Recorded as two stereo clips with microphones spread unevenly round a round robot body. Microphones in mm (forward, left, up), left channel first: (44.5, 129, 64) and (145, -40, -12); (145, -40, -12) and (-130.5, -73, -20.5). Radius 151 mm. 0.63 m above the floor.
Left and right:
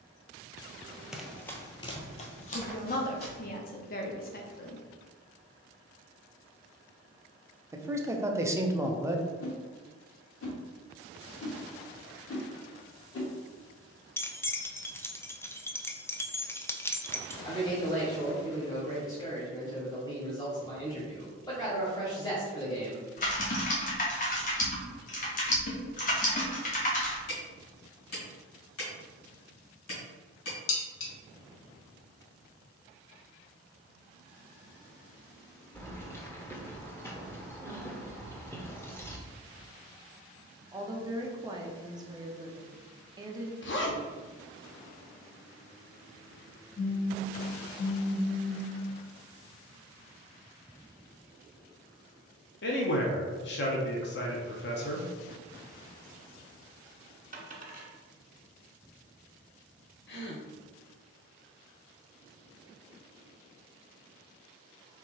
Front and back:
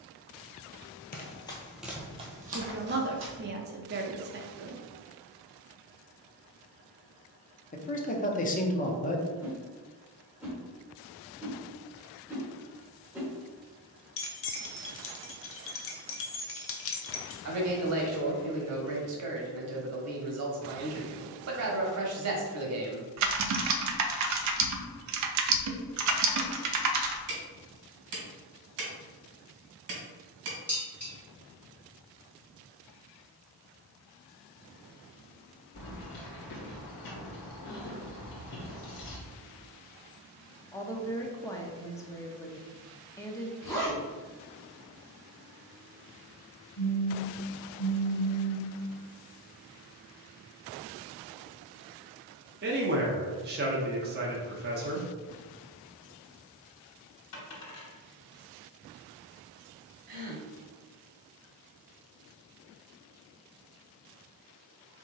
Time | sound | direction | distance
1.1 | running footsteps | 50° left | 0.8 m
2.5 | a woman speaking | 175° left | 0.6 m
7.7 | a man speaking | 40° right | 0.6 m
9.4 | a whoosh | 105° left | 1.2 m
14.2 | keys jangling | 20° left | 0.5 m
17.4 | a man speaking | 155° right | 1.3 m
23.2 | typing on a keyboard | 170° right | 0.5 m
27.3 | hammering | 160° left | 2.0 m
30.7 | dishes clattering | 95° left | 0.8 m
35.8 | keys jangling | 35° left | 1.3 m
40.7 | a woman speaking | 70° right | 0.7 m
43.6 | a zipper | 85° left | 0.9 m
46.8 | a phone buzzing | 60° left | 1.0 m
52.6 | a man speaking | 160° left | 0.6 m
57.3 | a dropped coin | straight ahead | 1.7 m
60.1 | a gasp | 125° left | 0.6 m